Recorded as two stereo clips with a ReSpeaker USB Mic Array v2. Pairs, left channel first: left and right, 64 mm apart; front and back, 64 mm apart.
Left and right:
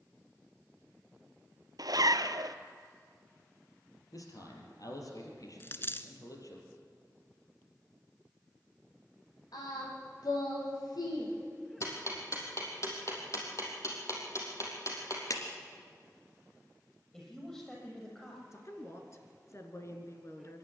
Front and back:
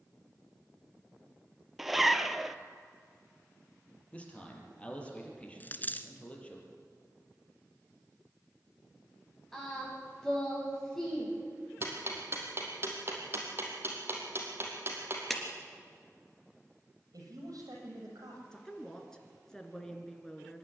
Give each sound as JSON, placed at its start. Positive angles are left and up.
{"t": 1.8, "sound": "a zipper", "azimuth_deg": -90, "distance_m": 0.8}
{"t": 4.1, "sound": "a man speaking", "azimuth_deg": 70, "distance_m": 4.0}
{"t": 5.6, "sound": "a dropped coin", "azimuth_deg": 50, "distance_m": 1.0}
{"t": 9.5, "sound": "singing", "azimuth_deg": 85, "distance_m": 8.0}
{"t": 11.8, "sound": "ticking", "azimuth_deg": 130, "distance_m": 3.5}
{"t": 15.3, "sound": "a clap", "azimuth_deg": 90, "distance_m": 2.5}
{"t": 17.1, "sound": "a man speaking", "azimuth_deg": 170, "distance_m": 7.0}
{"t": 18.5, "sound": "a woman speaking", "azimuth_deg": 75, "distance_m": 2.5}